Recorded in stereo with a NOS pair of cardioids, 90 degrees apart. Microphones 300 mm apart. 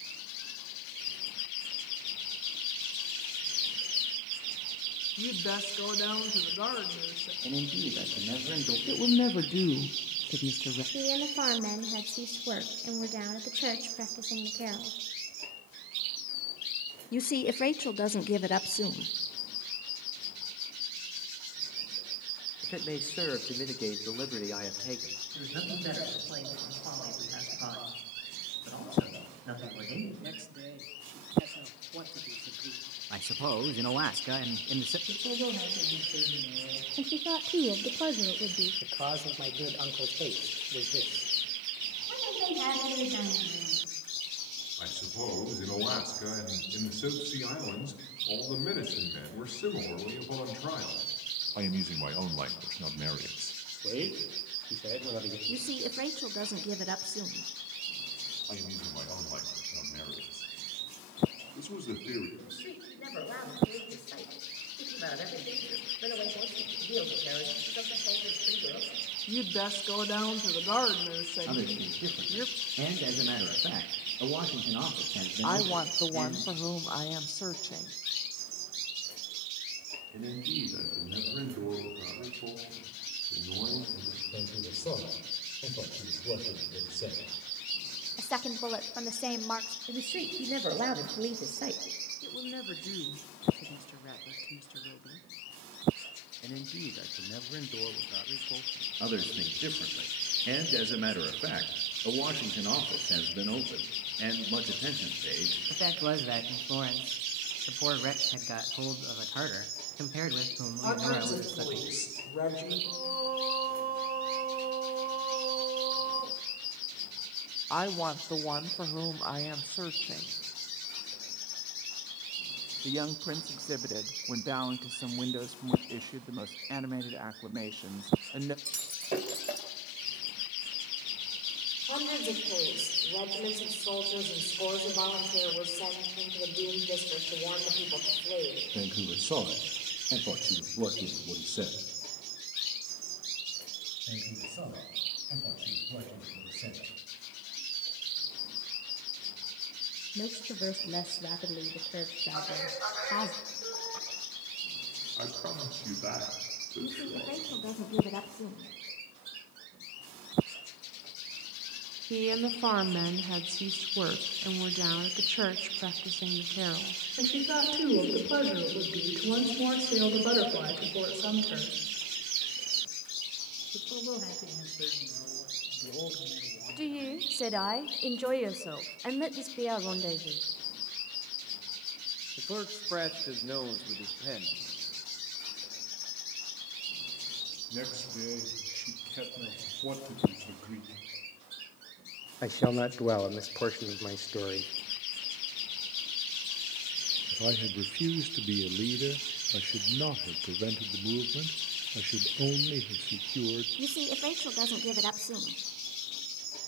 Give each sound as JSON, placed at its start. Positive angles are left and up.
{"t": 5.2, "sound": "a woman speaking", "azimuth_deg": 65, "distance_m": 1.0}
{"t": 7.4, "sound": "a man speaking", "azimuth_deg": -10, "distance_m": 2.5}
{"t": 8.9, "sound": "a woman speaking", "azimuth_deg": 20, "distance_m": 0.7}
{"t": 10.9, "sound": "a woman speaking", "azimuth_deg": -30, "distance_m": 1.2}
{"t": 17.1, "sound": "a woman speaking", "azimuth_deg": 30, "distance_m": 0.7}
{"t": 22.6, "sound": "a man speaking", "azimuth_deg": 5, "distance_m": 1.7}
{"t": 25.3, "sound": "a man speaking", "azimuth_deg": -50, "distance_m": 8.5}
{"t": 30.2, "sound": "a man speaking", "azimuth_deg": -40, "distance_m": 2.5}
{"t": 33.1, "sound": "a man speaking", "azimuth_deg": -50, "distance_m": 0.7}
{"t": 35.1, "sound": "a man speaking", "azimuth_deg": -45, "distance_m": 3.0}
{"t": 37.0, "sound": "a woman speaking", "azimuth_deg": -15, "distance_m": 0.7}
{"t": 38.8, "sound": "a man speaking", "azimuth_deg": -20, "distance_m": 1.8}
{"t": 42.1, "sound": "a woman speaking", "azimuth_deg": -65, "distance_m": 8.5}
{"t": 44.8, "sound": "a man speaking", "azimuth_deg": 50, "distance_m": 4.5}
{"t": 51.5, "sound": "a man speaking", "azimuth_deg": -30, "distance_m": 1.1}
{"t": 53.8, "sound": "a man speaking", "azimuth_deg": -20, "distance_m": 2.5}
{"t": 55.5, "sound": "a woman speaking", "azimuth_deg": -40, "distance_m": 1.1}
{"t": 58.5, "sound": "a man speaking", "azimuth_deg": 30, "distance_m": 4.0}
{"t": 62.4, "sound": "a woman speaking", "azimuth_deg": 45, "distance_m": 6.0}
{"t": 69.3, "sound": "a woman speaking", "azimuth_deg": 10, "distance_m": 1.8}
{"t": 71.5, "sound": "a man speaking", "azimuth_deg": -70, "distance_m": 1.6}
{"t": 75.4, "sound": "a woman speaking", "azimuth_deg": 15, "distance_m": 1.0}
{"t": 80.1, "sound": "a man speaking", "azimuth_deg": -70, "distance_m": 3.5}
{"t": 84.3, "sound": "a man speaking", "azimuth_deg": 20, "distance_m": 5.5}
{"t": 88.2, "sound": "a woman speaking", "azimuth_deg": 0, "distance_m": 0.9}
{"t": 89.9, "sound": "a woman speaking", "azimuth_deg": -25, "distance_m": 2.0}
{"t": 92.2, "sound": "a woman speaking", "azimuth_deg": 45, "distance_m": 1.4}
{"t": 96.4, "sound": "a man speaking", "azimuth_deg": 40, "distance_m": 1.1}
{"t": 99.0, "sound": "a man speaking", "azimuth_deg": -35, "distance_m": 2.0}
{"t": 105.7, "sound": "a man speaking", "azimuth_deg": -65, "distance_m": 1.0}
{"t": 110.8, "sound": "a woman speaking", "azimuth_deg": 55, "distance_m": 6.0}
{"t": 112.8, "sound": "singing", "azimuth_deg": -30, "distance_m": 1.5}
{"t": 117.7, "sound": "a woman speaking", "azimuth_deg": 5, "distance_m": 0.8}
{"t": 122.8, "sound": "a woman speaking", "azimuth_deg": -15, "distance_m": 0.5}
{"t": 128.7, "sound": "breaking glass", "azimuth_deg": -30, "distance_m": 3.0}
{"t": 131.9, "sound": "a woman speaking", "azimuth_deg": 25, "distance_m": 5.5}
{"t": 138.7, "sound": "a man speaking", "azimuth_deg": -15, "distance_m": 2.0}
{"t": 144.1, "sound": "a man speaking", "azimuth_deg": -45, "distance_m": 8.0}
{"t": 150.2, "sound": "a woman speaking", "azimuth_deg": 25, "distance_m": 1.2}
{"t": 152.3, "sound": "a man speaking", "azimuth_deg": -65, "distance_m": 8.0}
{"t": 155.2, "sound": "a man speaking", "azimuth_deg": -35, "distance_m": 3.0}
{"t": 156.8, "sound": "a woman speaking", "azimuth_deg": 65, "distance_m": 1.4}
{"t": 162.1, "sound": "a woman speaking", "azimuth_deg": -60, "distance_m": 1.1}
{"t": 167.2, "sound": "a woman speaking", "azimuth_deg": -45, "distance_m": 4.5}
{"t": 173.7, "sound": "a man speaking", "azimuth_deg": 50, "distance_m": 2.5}
{"t": 176.8, "sound": "a woman speaking", "azimuth_deg": 0, "distance_m": 1.4}
{"t": 182.4, "sound": "a man speaking", "azimuth_deg": -5, "distance_m": 1.3}
{"t": 187.7, "sound": "a man speaking", "azimuth_deg": -40, "distance_m": 2.5}
{"t": 192.4, "sound": "a man speaking", "azimuth_deg": 10, "distance_m": 0.7}
{"t": 197.3, "sound": "a man speaking", "azimuth_deg": -30, "distance_m": 0.7}
{"t": 203.8, "sound": "a woman speaking", "azimuth_deg": -60, "distance_m": 0.9}